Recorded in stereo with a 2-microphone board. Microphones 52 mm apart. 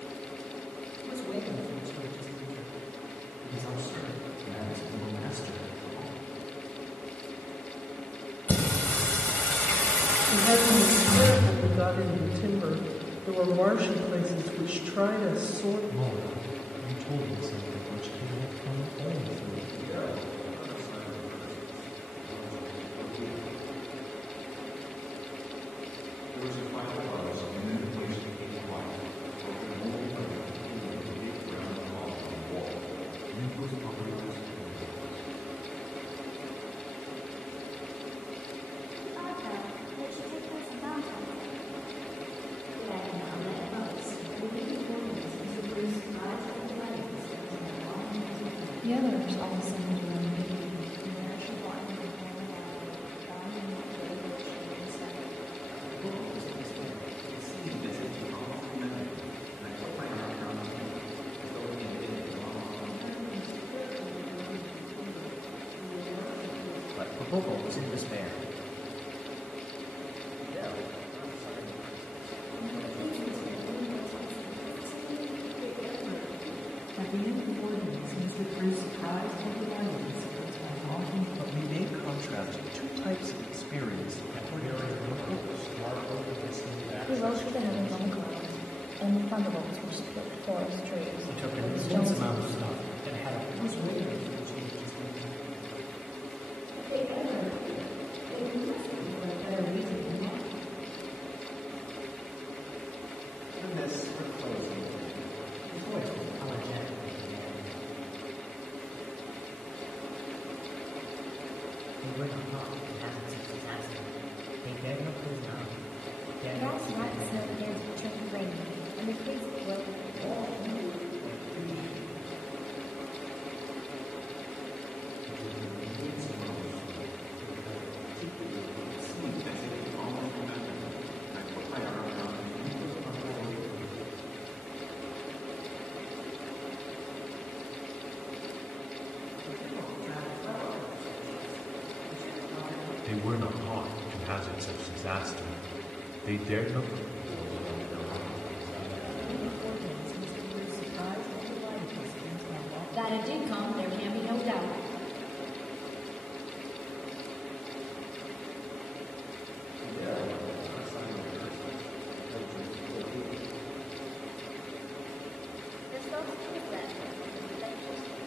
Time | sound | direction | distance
1.0 | a man speaking | 40° left (ahead or behind) | 2 m
3.4 | a man speaking | 40° left (ahead or behind) | 2.5 m
8.5 | singing | 30° left (ahead or behind) | 1.6 m
10.3 | a woman speaking | 25° right (ahead or behind) | 1.2 m
15.9 | a man speaking | 15° right (ahead or behind) | 1.5 m
19.7 | a man speaking | 60° left (ahead or behind) | 3 m
26.3 | a man speaking | 65° left (ahead or behind) | 3 m
33.3 | a man speaking | 45° left (ahead or behind) | 2.5 m
39.0 | a woman speaking | 25° right (ahead or behind) | 1.6 m
42.8 | a woman speaking | 45° left (ahead or behind) | 4 m
44.3 | a woman speaking | 75° left (ahead or behind) | 5 m
48.8 | a woman speaking | 20° right (ahead or behind) | 1.2 m
51.0 | a woman speaking | 55° left (ahead or behind) | 2 m
55.7 | a man speaking | 10° left (ahead or behind) | 3.5 m
57.3 | a man speaking | 10° right (ahead or behind) | 3.5 m
62.8 | a woman speaking | 75° left (ahead or behind) | 4 m
67.0 | a man speaking | 25° left (ahead or behind) | 1.0 m
70.4 | a man speaking | 15° right (ahead or behind) | 1.0 m
72.5 | a woman speaking | 40° left (ahead or behind) | 5 m
75.4 | a woman speaking | 40° left (ahead or behind) | 3 m
77.0 | a woman speaking | 40° left (ahead or behind) | 2 m
81.4 | a man speaking | 20° left (ahead or behind) | 1.1 m
84.4 | a man speaking | 15° left (ahead or behind) | 1.7 m
87.1 | a woman speaking | 25° right (ahead or behind) | 1.0 m
91.3 | a man speaking | 25° right (ahead or behind) | 1.6 m
93.5 | a man speaking | 55° left (ahead or behind) | 1.9 m
96.7 | a woman speaking | 35° right (ahead or behind) | 3 m
103.6 | a man speaking | 55° left (ahead or behind) | 1.8 m
105.7 | a man speaking | 25° right (ahead or behind) | 2 m
112.0 | a man speaking | 35° right (ahead or behind) | 1.0 m
116.6 | a woman speaking | 30° left (ahead or behind) | 1.2 m
120.0 | a man speaking | 75° left (ahead or behind) | 5 m
125.3 | a man speaking | 55° left (ahead or behind) | 5 m
128.9 | a man speaking | 40° left (ahead or behind) | 2 m
132.6 | a man speaking | 15° right (ahead or behind) | 2 m
139.4 | a man speaking | 40° left (ahead or behind) | 3.5 m
143.1 | a man speaking | 15° right (ahead or behind) | 0.9 m
147.1 | a man speaking | 60° left (ahead or behind) | 4.5 m
149.0 | a woman speaking | 35° right (ahead or behind) | 1.3 m
152.9 | a woman speaking | 15° right (ahead or behind) | 1.5 m
159.8 | a man speaking | 75° left (ahead or behind) | 3.5 m
165.9 | a woman speaking | 25° right (ahead or behind) | 1.0 m